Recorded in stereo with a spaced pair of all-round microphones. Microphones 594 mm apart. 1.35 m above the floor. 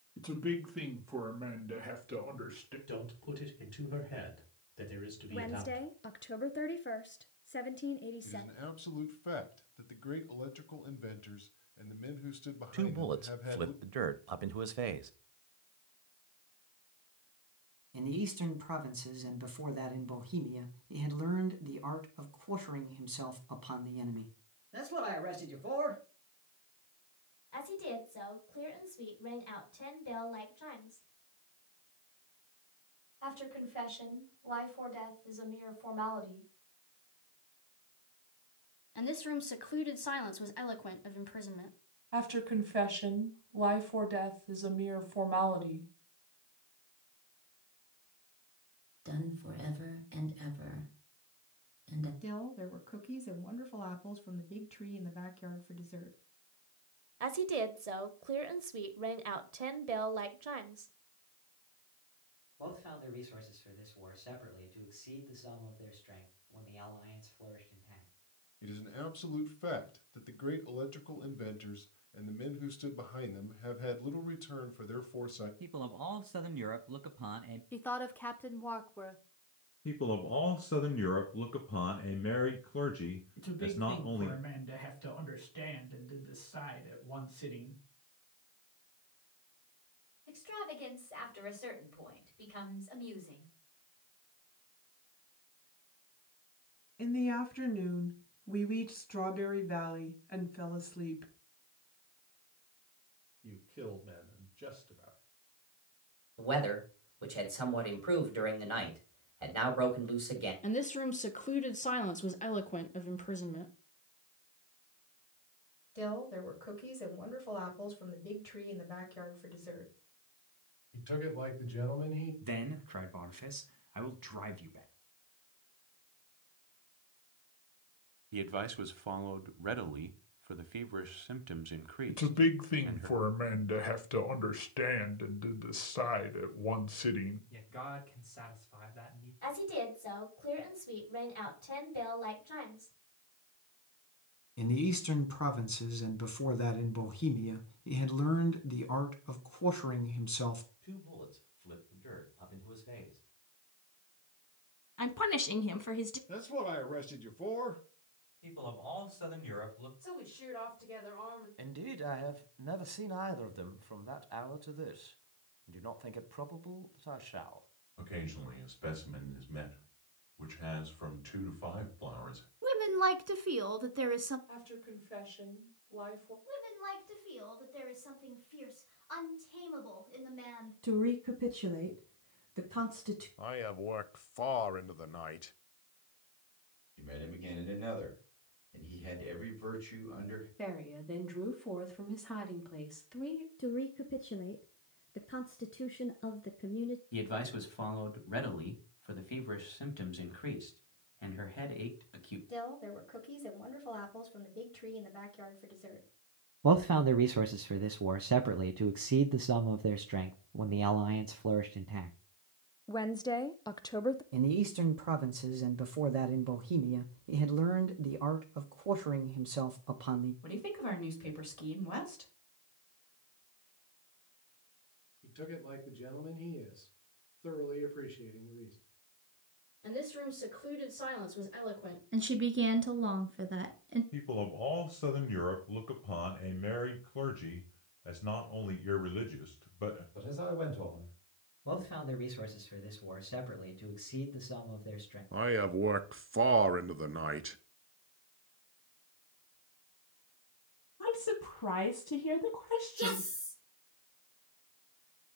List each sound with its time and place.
0.2 s a man speaking: 10° left (ahead or behind), 2 m; by 2.8 s 25° right (ahead or behind), 2.5 m
2.9 s a man speaking: 45° left (ahead or behind), 3.5 m
5.3 s a woman speaking: 20° left (ahead or behind), 0.8 m
8.2 s a man speaking: 55° left (ahead or behind), 1.0 m
12.7 s a man speaking: 75° right (ahead or behind), 0.7 m
17.9 s a man speaking: 35° right (ahead or behind), 1.2 m
24.7 s a man speaking: 15° right (ahead or behind), 2.5 m
27.5 s a woman speaking: 45° left (ahead or behind), 4.5 m
33.2 s a woman speaking: 50° left (ahead or behind), 6.5 m
39.0 s a woman speaking: 40° left (ahead or behind), 1.0 m
42.1 s a woman speaking: 75° right (ahead or behind), 1.8 m
49.0 s a woman speaking: 20° right (ahead or behind), 2.5 m
52.2 s a woman speaking: 10° left (ahead or behind), 1.6 m
57.2 s a woman speaking: 80° right, 0.9 m
62.6 s a man speaking: 80° left, 3 m
68.6 s a man speaking: 60° left (ahead or behind), 1.3 m
75.6 s a man speaking: 40° right (ahead or behind), 0.5 m
77.7 s a woman speaking: 5° left (ahead or behind), 0.9 m
79.8 s a man speaking: 25° left (ahead or behind), 0.7 m
83.4 s a man speaking: 40° left (ahead or behind), 5.5 m
90.3 s a woman speaking: 70° left (ahead or behind), 4 m
97.0 s a woman speaking: 15° left (ahead or behind), 1.8 m
103.4 s a man speaking: 15° right (ahead or behind), 3 m
106.4 s a man speaking: 50° right (ahead or behind), 2.5 m
110.6 s a woman speaking: 10° left (ahead or behind), 0.9 m
116.0 s a woman speaking: 75° left (ahead or behind), 4 m
120.9 s a man speaking: 55° left (ahead or behind), 5.5 m
122.4 s a man speaking: 35° right (ahead or behind), 1.1 m
128.3 s a man speaking: 55° right (ahead or behind), 0.7 m
132.1 s a man speaking: 90° left, 1.1 m
137.5 s a man speaking: 60° left (ahead or behind), 3.5 m
139.4 s a woman speaking: 50° left (ahead or behind), 5.5 m
144.6 s a man speaking: 30° left (ahead or behind), 1.2 m
150.8 s a man speaking: 35° left (ahead or behind), 5 m
155.0 s a woman speaking: 35° left (ahead or behind), 0.8 m
156.3 s a man speaking: 15° left (ahead or behind), 1.5 m
158.4 s a man speaking: 50° left (ahead or behind), 5 m
160.0 s a woman speaking: 65° left (ahead or behind), 5.5 m
161.6 s a man speaking: 40° right (ahead or behind), 0.8 m
168.0 s a man speaking: 70° left (ahead or behind), 3.5 m
172.6 s a woman speaking: 25° right (ahead or behind), 0.8 m
174.5 s a woman speaking: 90° left, 3 m
176.4 s a woman speaking: 65° left (ahead or behind), 4 m
180.8 s a woman speaking: 35° right (ahead or behind), 1.2 m
183.4 s a man speaking: 70° left (ahead or behind), 0.6 m
187.0 s a man speaking: 75° left (ahead or behind), 4.5 m
190.6 s a woman speaking: centre (ahead or behind), 2 m
193.6 s a woman speaking: 20° left (ahead or behind), 0.6 m
197.1 s a man speaking: 50° left (ahead or behind), 1.7 m
202.5 s a woman speaking: 60° left (ahead or behind), 4 m
206.6 s a man speaking: 40° right (ahead or behind), 0.5 m
212.9 s a woman speaking: 10° left (ahead or behind), 0.5 m
214.3 s a man speaking: 85° right, 0.7 m
220.4 s a woman speaking: 80° left, 2 m
225.2 s a man speaking: 30° left (ahead or behind), 3.5 m
229.8 s a woman speaking: 55° left (ahead or behind), 5.5 m
232.1 s a woman speaking: 20° right (ahead or behind), 0.8 m
234.1 s a man speaking: 65° left (ahead or behind), 1.0 m
240.2 s a man speaking: 45° left (ahead or behind), 5 m
241.7 s a man speaking: 30° left (ahead or behind), 2 m
245.3 s a man speaking: 25° right (ahead or behind), 0.6 m
251.0 s a woman speaking: 40° left (ahead or behind), 0.9 m
253.0 s a woman speaking: 80° left, 3 m